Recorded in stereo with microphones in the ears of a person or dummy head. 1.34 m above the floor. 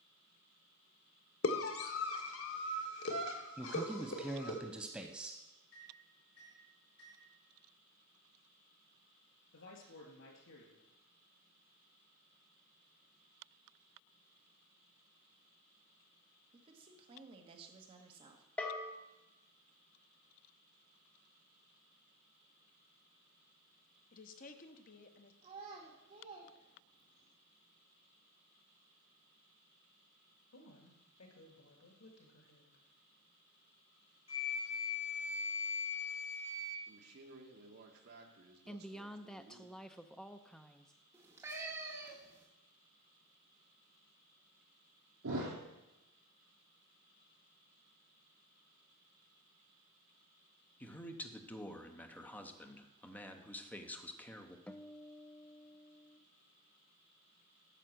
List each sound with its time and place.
1.4 s a scream: 70° left (ahead or behind), 1.4 m
3.6 s a man speaking: 5° right (ahead or behind), 0.6 m
5.7 s a microwave: 35° left (ahead or behind), 6 m
9.5 s a man speaking: 70° left (ahead or behind), 2.5 m
16.5 s a woman speaking: 35° right (ahead or behind), 1.4 m
18.6 s a bell: 10° left (ahead or behind), 1.4 m
24.1 s a woman speaking: 45° left (ahead or behind), 1.0 m
25.4 s a child speaking: 35° right (ahead or behind), 1.9 m
30.5 s a woman speaking: 85° left, 2.5 m
34.3 s a flute: 75° left (ahead or behind), 1.5 m
36.9 s a man speaking: 60° right (ahead or behind), 1.6 m
38.7 s a woman speaking: 5° left (ahead or behind), 0.6 m
41.1 s a cat meowing: 15° right (ahead or behind), 1.5 m
45.2 s a thud: 75° right (ahead or behind), 4.5 m
50.8 s a man speaking: 10° left (ahead or behind), 0.8 m
54.7 s a guitar: 5° left (ahead or behind), 0.5 m